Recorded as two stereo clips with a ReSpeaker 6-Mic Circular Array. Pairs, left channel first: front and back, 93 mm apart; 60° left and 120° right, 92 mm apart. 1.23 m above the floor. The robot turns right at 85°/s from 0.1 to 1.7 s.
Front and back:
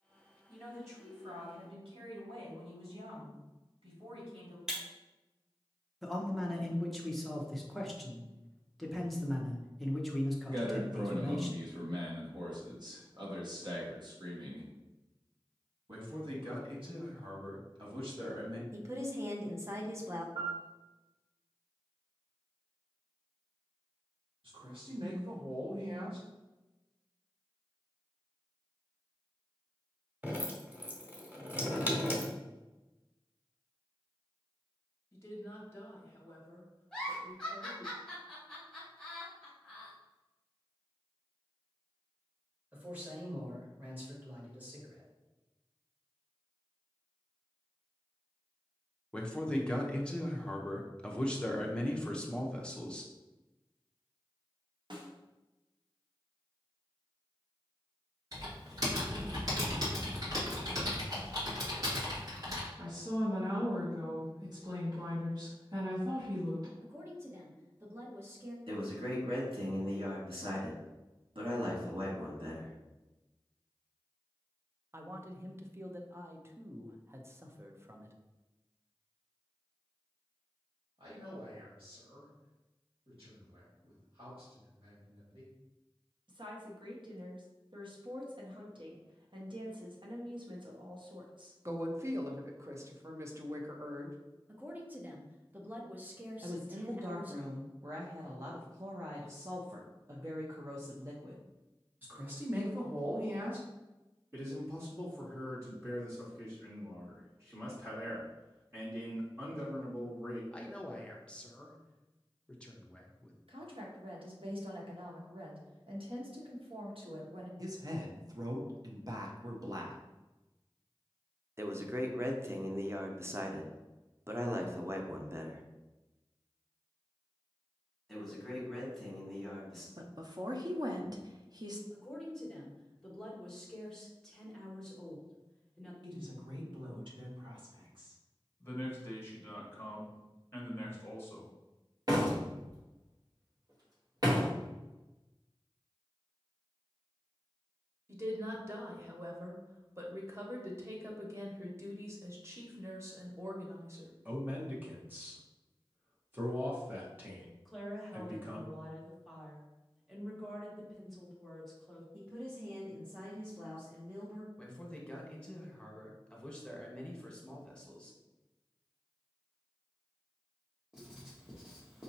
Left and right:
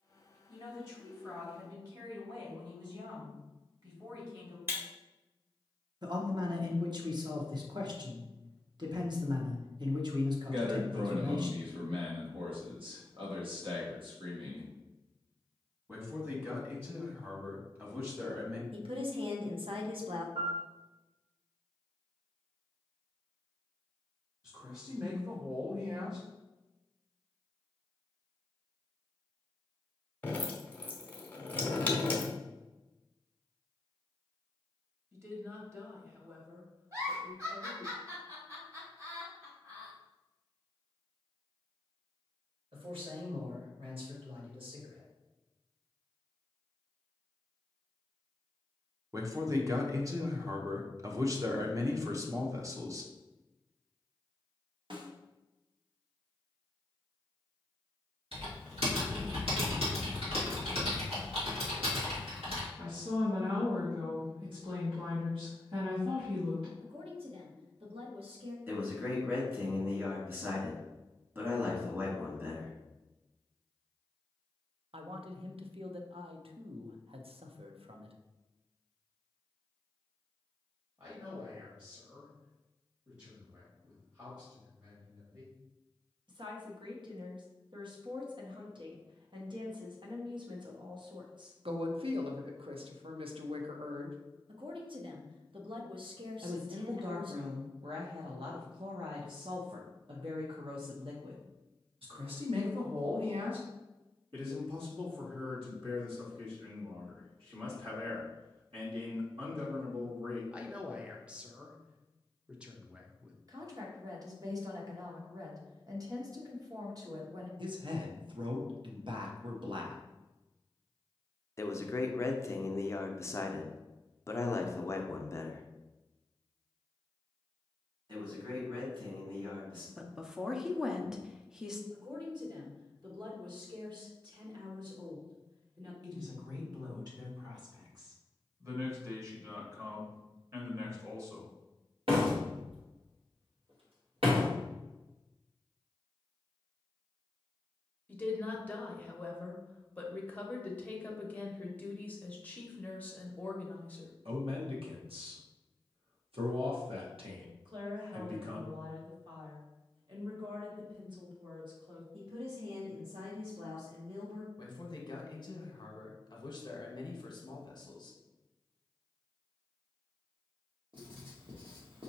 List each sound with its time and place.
0.5 s a woman speaking: 90° left, 2 m; by 4.6 s 170° right, 2 m
4.7 s breaking glass: 110° right, 0.9 m
6.0 s a man speaking: 90° right, 0.8 m
10.5 s a man speaking: 145° right, 1.0 m
15.9 s a man speaking: 175° left, 1.5 m
18.7 s a woman speaking: 125° right, 0.7 m
20.4 s a piano: 145° right, 1.4 m
24.4 s a man speaking: 170° right, 1.6 m
30.2 s dripping: 120° left, 1.0 m
35.1 s a woman speaking: 60° right, 1.3 m
36.9 s a giggle: 80° right, 1.4 m
42.7 s a man speaking: 110° right, 1.9 m
49.1 s a man speaking: 75° right, 0.7 m
54.9 s a snare drum: 150° right, 0.8 m
58.3 s typing on a keyboard: 130° right, 1.8 m
62.8 s a woman speaking: 140° right, 1.4 m
66.8 s a woman speaking: 115° right, 1.3 m
68.7 s a man speaking: 175° left, 1.7 m
74.9 s a man speaking: 120° right, 0.5 m
81.0 s a man speaking: 170° right, 1.9 m
86.3 s a woman speaking: 150° right, 0.7 m
91.7 s a woman speaking: 120° right, 0.6 m
94.5 s a woman speaking: 110° right, 0.6 m
96.4 s a woman speaking: 125° right, 0.5 m
102.0 s a man speaking: 110° right, 1.5 m
104.3 s a man speaking: 120° right, 1.8 m
110.5 s a man speaking: 60° right, 0.6 m
113.5 s a woman speaking: 170° right, 1.0 m
117.6 s a man speaking: 135° right, 0.7 m
121.6 s a man speaking: 120° left, 0.5 m
128.1 s a man speaking: 90° right, 1.8 m
130.0 s a woman speaking: 155° left, 0.6 m
131.9 s a woman speaking: 85° right, 1.4 m
136.0 s a woman speaking: 160° right, 1.8 m
138.6 s a man speaking: 65° right, 1.2 m
142.1 s a door slam: 135° right, 1.1 m
148.1 s a woman speaking: 130° left, 0.8 m
154.2 s a man speaking: 110° right, 1.1 m
157.7 s a woman speaking: 90° right, 1.3 m
162.1 s a woman speaking: 105° right, 0.8 m
164.6 s a man speaking: 75° left, 0.9 m
170.9 s writing: 95° right, 1.1 m